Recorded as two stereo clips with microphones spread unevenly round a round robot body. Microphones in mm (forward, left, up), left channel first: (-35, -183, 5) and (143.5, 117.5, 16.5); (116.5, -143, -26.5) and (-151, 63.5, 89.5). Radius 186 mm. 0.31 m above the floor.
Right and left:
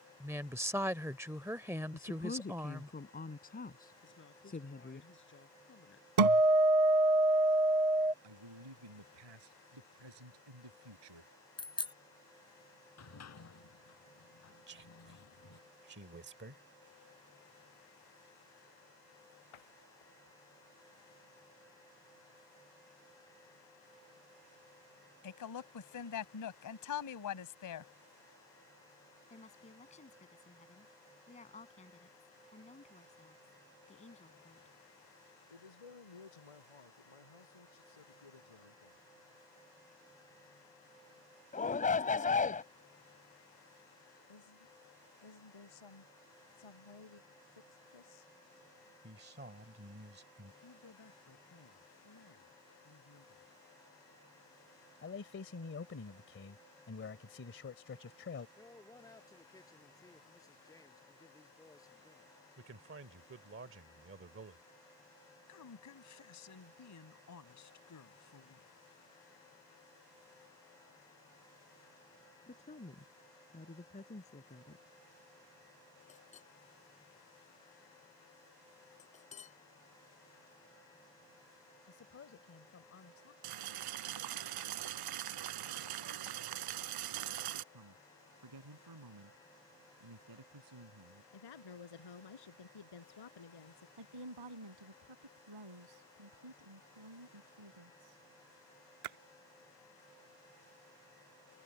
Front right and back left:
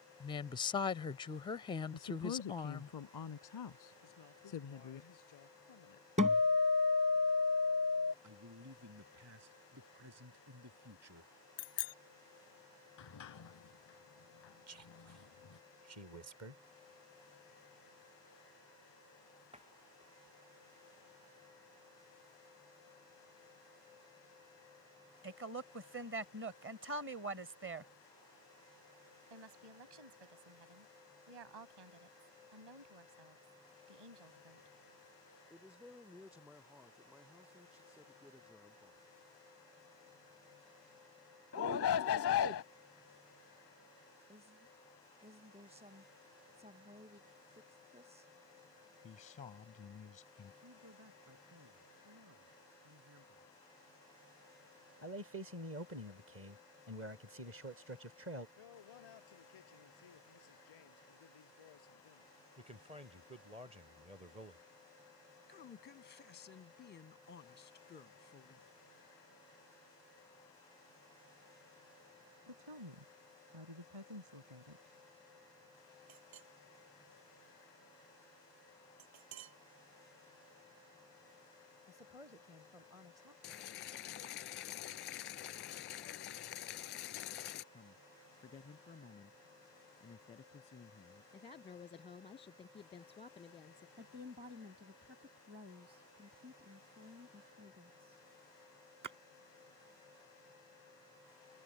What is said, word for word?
The man beside her drew her hand through his arm. From Onyx House, said Henrietta. I will live in the past, the present, and the future. Gently, she whispered. Take a look within that nook and tell me what is there. There must be elections for this in heaven. We are all candidates, unknown to ourselves. The angel heard. It is very near to my heart that my husband should set a good example. Isn't, isn't there some, some way we can fix this? He sobbed and used I lay facing the opening of the cave, and where I could see the short stretch of trail. Well, run out to the kitchen and see if Missus James can give these boys some dinner. We can find you good lodging in the other village. Come, confess and be an honest girl for once. But tell me, how do the peasants look at it? I suppose it came from Onyx House. Forget him for a moment, and instead of pursuing him. If Admiral was at home, I should think he'd been swapping again. So like the embodiment of a perfect rose, complete in flame and fragrance.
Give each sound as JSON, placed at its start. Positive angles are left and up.
{"t": 0.2, "sound": "a woman speaking", "azimuth_deg": -20}
{"t": 1.9, "sound": "a woman speaking", "azimuth_deg": -55}
{"t": 4.0, "sound": "a woman speaking", "azimuth_deg": -65}
{"t": 6.2, "sound": "a guitar", "azimuth_deg": 70}
{"t": 8.2, "sound": "a man speaking", "azimuth_deg": 85}
{"t": 11.6, "sound": "a bicycle bell", "azimuth_deg": -45}
{"t": 13.0, "sound": "a sliding door", "azimuth_deg": -75}
{"t": 14.7, "sound": "a man speaking", "azimuth_deg": 95}
{"t": 19.5, "sound": "a door slam", "azimuth_deg": -145}
{"t": 25.2, "sound": "a woman speaking", "azimuth_deg": -155}
{"t": 29.3, "sound": "a woman speaking", "azimuth_deg": 165}
{"t": 35.5, "sound": "a man speaking", "azimuth_deg": -130}
{"t": 41.5, "sound": "a shout", "azimuth_deg": -55}
{"t": 44.3, "sound": "a woman speaking", "azimuth_deg": -145}
{"t": 49.0, "sound": "a man speaking", "azimuth_deg": 5}
{"t": 50.6, "sound": "a man speaking", "azimuth_deg": -170}
{"t": 55.0, "sound": "a man speaking", "azimuth_deg": -155}
{"t": 58.6, "sound": "a man speaking", "azimuth_deg": -40}
{"t": 62.6, "sound": "a man speaking", "azimuth_deg": 50}
{"t": 65.5, "sound": "a woman speaking", "azimuth_deg": -85}
{"t": 72.5, "sound": "a woman speaking", "azimuth_deg": 165}
{"t": 76.1, "sound": "a clink", "azimuth_deg": 165}
{"t": 81.9, "sound": "a woman speaking", "azimuth_deg": -115}
{"t": 83.4, "sound": "boiling", "azimuth_deg": 30}
{"t": 87.7, "sound": "a man speaking", "azimuth_deg": 30}
{"t": 91.3, "sound": "a woman speaking", "azimuth_deg": -105}
{"t": 94.0, "sound": "a woman speaking", "azimuth_deg": 70}
{"t": 99.0, "sound": "a splash", "azimuth_deg": 75}